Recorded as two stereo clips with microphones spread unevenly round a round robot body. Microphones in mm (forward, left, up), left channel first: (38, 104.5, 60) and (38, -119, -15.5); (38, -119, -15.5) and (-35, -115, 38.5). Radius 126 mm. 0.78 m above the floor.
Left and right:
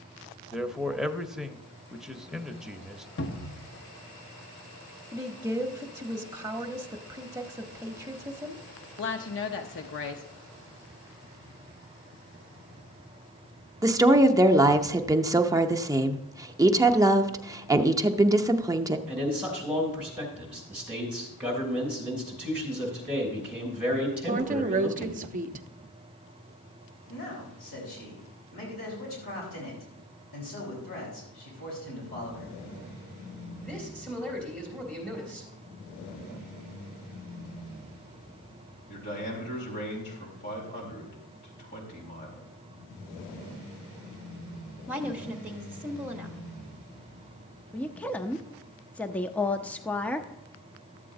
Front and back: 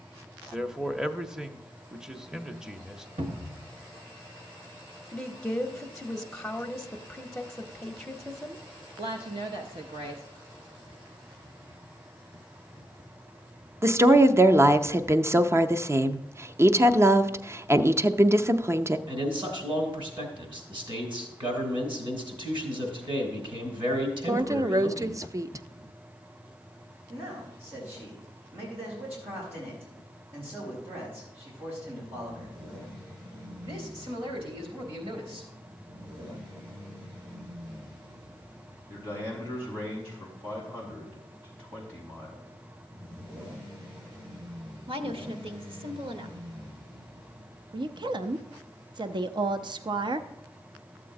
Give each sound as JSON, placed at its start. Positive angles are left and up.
{"t": 0.5, "sound": "a man speaking", "azimuth_deg": -35, "distance_m": 0.8}
{"t": 3.2, "sound": "a cupboard door", "azimuth_deg": 135, "distance_m": 0.9}
{"t": 5.1, "sound": "a woman speaking", "azimuth_deg": -40, "distance_m": 0.8}
{"t": 9.0, "sound": "a woman speaking", "azimuth_deg": 120, "distance_m": 0.7}
{"t": 13.8, "sound": "a woman speaking", "azimuth_deg": -85, "distance_m": 0.7}
{"t": 19.1, "sound": "a man speaking", "azimuth_deg": -170, "distance_m": 3.0}
{"t": 24.3, "sound": "a woman speaking", "azimuth_deg": -110, "distance_m": 0.6}
{"t": 27.1, "sound": "a man speaking", "azimuth_deg": 135, "distance_m": 3.5}
{"t": 33.6, "sound": "a man speaking", "azimuth_deg": 180, "distance_m": 3.5}
{"t": 38.9, "sound": "a man speaking", "azimuth_deg": 145, "distance_m": 4.0}
{"t": 44.9, "sound": "a woman speaking", "azimuth_deg": -160, "distance_m": 1.3}
{"t": 47.7, "sound": "a woman speaking", "azimuth_deg": -145, "distance_m": 0.6}